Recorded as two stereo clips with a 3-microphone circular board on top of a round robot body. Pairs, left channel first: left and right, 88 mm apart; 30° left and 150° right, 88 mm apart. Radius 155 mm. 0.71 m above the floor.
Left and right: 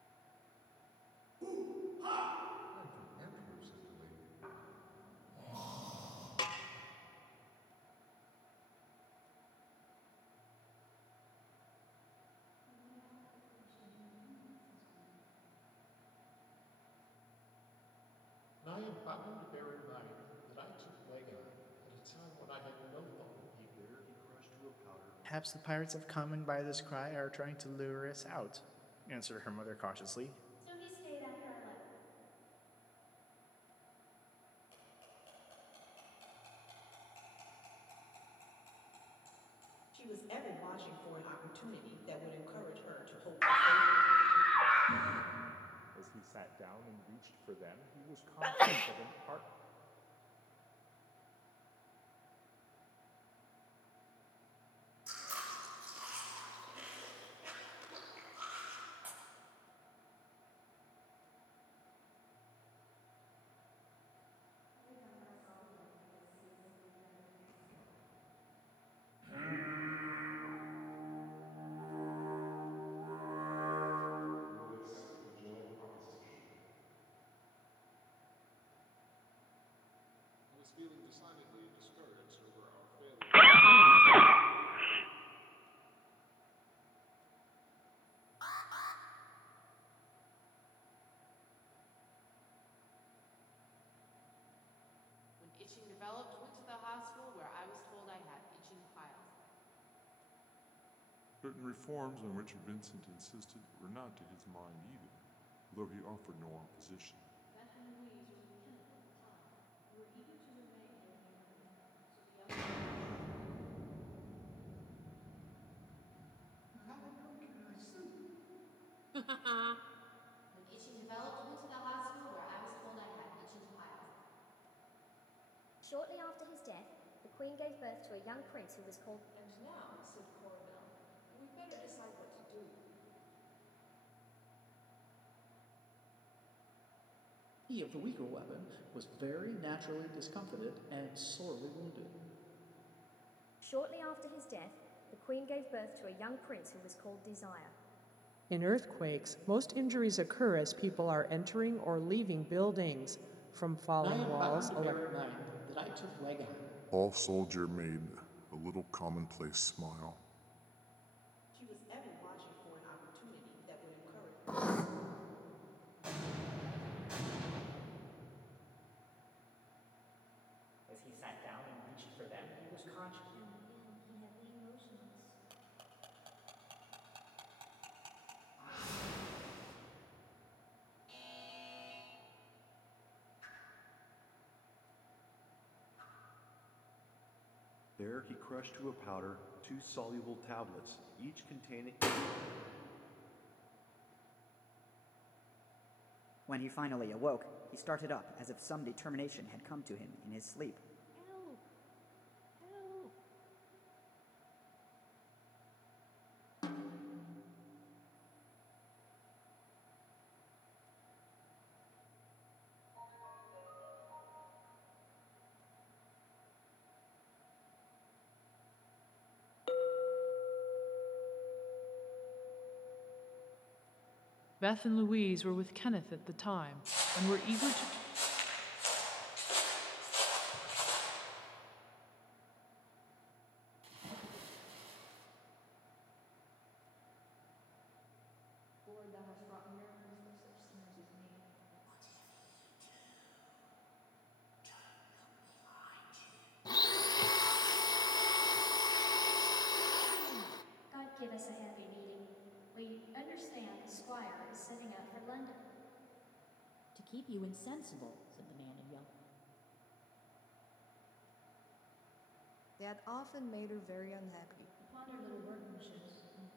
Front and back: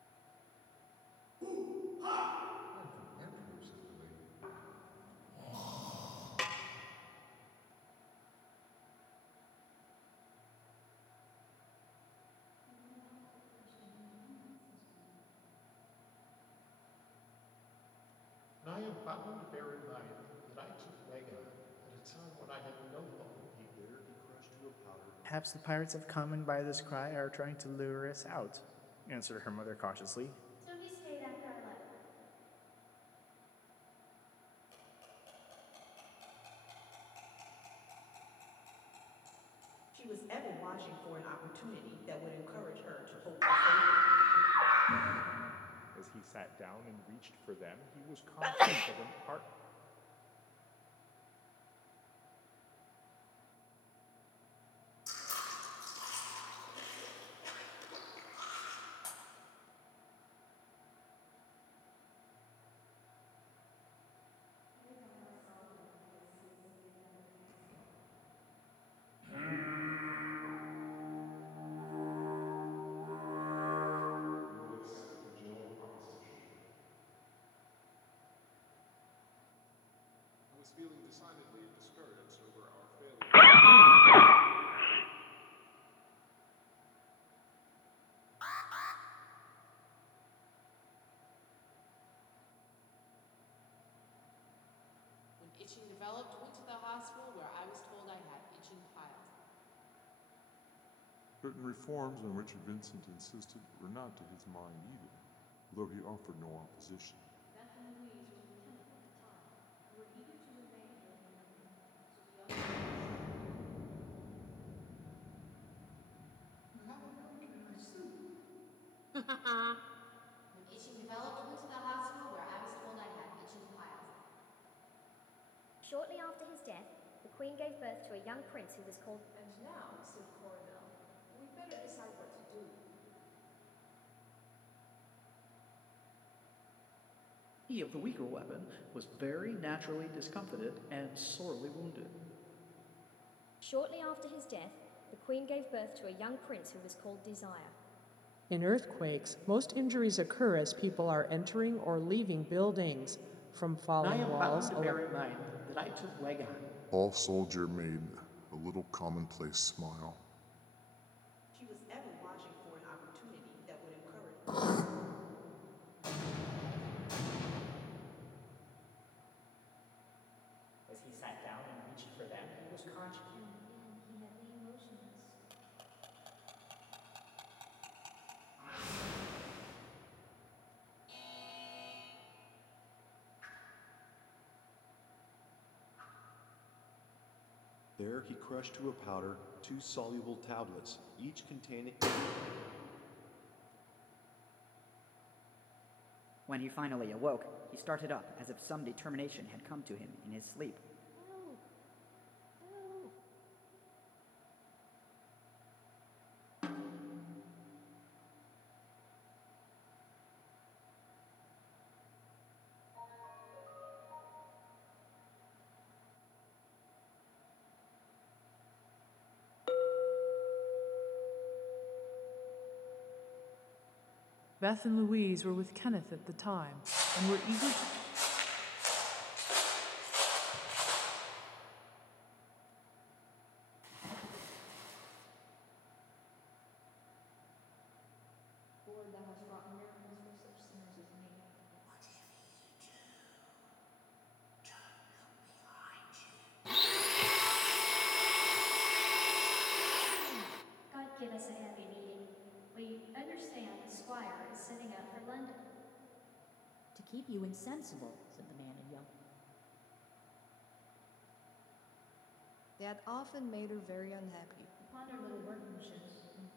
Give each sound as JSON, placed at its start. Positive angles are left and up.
{"t": 1.4, "sound": "a shout", "azimuth_deg": -130, "distance_m": 2.0}
{"t": 2.7, "sound": "a man speaking", "azimuth_deg": -125, "distance_m": 4.5}
{"t": 4.4, "sound": "snoring", "azimuth_deg": 20, "distance_m": 8.0}
{"t": 6.4, "sound": "a snare drum", "azimuth_deg": 120, "distance_m": 0.6}
{"t": 12.7, "sound": "a woman speaking", "azimuth_deg": 15, "distance_m": 6.0}
{"t": 18.6, "sound": "a man speaking", "azimuth_deg": 110, "distance_m": 3.5}
{"t": 23.8, "sound": "a man speaking", "azimuth_deg": -15, "distance_m": 2.5}
{"t": 25.2, "sound": "a man speaking", "azimuth_deg": 10, "distance_m": 0.7}
{"t": 30.6, "sound": "a woman speaking", "azimuth_deg": 80, "distance_m": 5.0}
{"t": 34.7, "sound": "cutlery clinking", "azimuth_deg": 65, "distance_m": 10.0}
{"t": 39.9, "sound": "a woman speaking", "azimuth_deg": 100, "distance_m": 3.0}
{"t": 43.4, "sound": "a scream", "azimuth_deg": 170, "distance_m": 2.0}
{"t": 46.0, "sound": "a man speaking", "azimuth_deg": -65, "distance_m": 0.9}
{"t": 48.4, "sound": "a sneeze", "azimuth_deg": 145, "distance_m": 0.8}
{"t": 55.1, "sound": "chewing", "azimuth_deg": -15, "distance_m": 6.5}
{"t": 59.0, "sound": "a pop", "azimuth_deg": -15, "distance_m": 3.0}
{"t": 64.7, "sound": "a woman speaking", "azimuth_deg": 35, "distance_m": 7.5}
{"t": 67.5, "sound": "keys jangling", "azimuth_deg": 70, "distance_m": 6.5}
{"t": 69.2, "sound": "singing", "azimuth_deg": -130, "distance_m": 3.5}
{"t": 74.5, "sound": "a man speaking", "azimuth_deg": 40, "distance_m": 6.0}
{"t": 80.5, "sound": "a man speaking", "azimuth_deg": -100, "distance_m": 2.5}
{"t": 83.2, "sound": "a scream", "azimuth_deg": -15, "distance_m": 0.6}
{"t": 88.4, "sound": "an alarm", "azimuth_deg": 105, "distance_m": 1.5}
{"t": 95.4, "sound": "a woman speaking", "azimuth_deg": 10, "distance_m": 2.0}
{"t": 101.4, "sound": "a man speaking", "azimuth_deg": -5, "distance_m": 0.8}
{"t": 107.5, "sound": "a woman speaking", "azimuth_deg": 110, "distance_m": 3.0}
{"t": 112.5, "sound": "an explosion", "azimuth_deg": 10, "distance_m": 5.5}
{"t": 116.7, "sound": "a man speaking", "azimuth_deg": 10, "distance_m": 6.0}
{"t": 119.1, "sound": "laughter", "azimuth_deg": -110, "distance_m": 0.8}
{"t": 120.5, "sound": "a woman speaking", "azimuth_deg": 65, "distance_m": 8.5}
{"t": 125.8, "sound": "a man speaking", "azimuth_deg": 85, "distance_m": 1.3}
{"t": 129.3, "sound": "a woman speaking", "azimuth_deg": 95, "distance_m": 3.5}
{"t": 131.7, "sound": "a cowbell", "azimuth_deg": 45, "distance_m": 1.4}
{"t": 137.7, "sound": "a man speaking", "azimuth_deg": -80, "distance_m": 1.6}
{"t": 143.6, "sound": "a man speaking", "azimuth_deg": 30, "distance_m": 0.9}
{"t": 148.5, "sound": "a woman speaking", "azimuth_deg": -125, "distance_m": 0.6}
{"t": 154.0, "sound": "a man speaking", "azimuth_deg": -80, "distance_m": 1.8}
{"t": 156.9, "sound": "a man speaking", "azimuth_deg": -130, "distance_m": 0.6}
{"t": 161.5, "sound": "a woman speaking", "azimuth_deg": 125, "distance_m": 4.0}
{"t": 164.5, "sound": "writing", "azimuth_deg": 15, "distance_m": 1.3}
{"t": 166.0, "sound": "an explosion", "azimuth_deg": -10, "distance_m": 4.5}
{"t": 170.9, "sound": "a man speaking", "azimuth_deg": -15, "distance_m": 4.5}
{"t": 173.3, "sound": "a woman speaking", "azimuth_deg": 110, "distance_m": 3.5}
{"t": 175.5, "sound": "cutlery clinking", "azimuth_deg": -120, "distance_m": 2.5}
{"t": 178.6, "sound": "a whoosh", "azimuth_deg": 135, "distance_m": 5.5}
{"t": 181.1, "sound": "a buzzer", "azimuth_deg": 5, "distance_m": 3.5}
{"t": 183.4, "sound": "a whoosh", "azimuth_deg": 105, "distance_m": 7.5}
{"t": 188.0, "sound": "a man speaking", "azimuth_deg": 20, "distance_m": 1.0}
{"t": 192.0, "sound": "a door slam", "azimuth_deg": 160, "distance_m": 1.8}
{"t": 196.5, "sound": "a man speaking", "azimuth_deg": 145, "distance_m": 0.6}
{"t": 201.2, "sound": "a woman speaking", "azimuth_deg": -170, "distance_m": 1.0}
{"t": 206.6, "sound": "a snare drum", "azimuth_deg": 130, "distance_m": 1.5}
{"t": 212.9, "sound": "a ringtone", "azimuth_deg": 65, "distance_m": 4.5}
{"t": 219.7, "sound": "a clink", "azimuth_deg": 70, "distance_m": 0.7}
{"t": 224.6, "sound": "a woman speaking", "azimuth_deg": 165, "distance_m": 0.5}
{"t": 226.8, "sound": "footsteps", "azimuth_deg": 85, "distance_m": 8.5}
{"t": 233.8, "sound": "a splash", "azimuth_deg": -85, "distance_m": 1.9}
{"t": 238.9, "sound": "a woman speaking", "azimuth_deg": -5, "distance_m": 2.0}
{"t": 241.9, "sound": "whispering", "azimuth_deg": 120, "distance_m": 5.0}
{"t": 246.7, "sound": "a blender", "azimuth_deg": 125, "distance_m": 0.6}
{"t": 250.9, "sound": "a woman speaking", "azimuth_deg": 140, "distance_m": 5.0}
{"t": 256.9, "sound": "a man speaking", "azimuth_deg": 75, "distance_m": 0.9}
{"t": 262.8, "sound": "a woman speaking", "azimuth_deg": 55, "distance_m": 0.7}
{"t": 264.8, "sound": "a woman speaking", "azimuth_deg": -85, "distance_m": 3.0}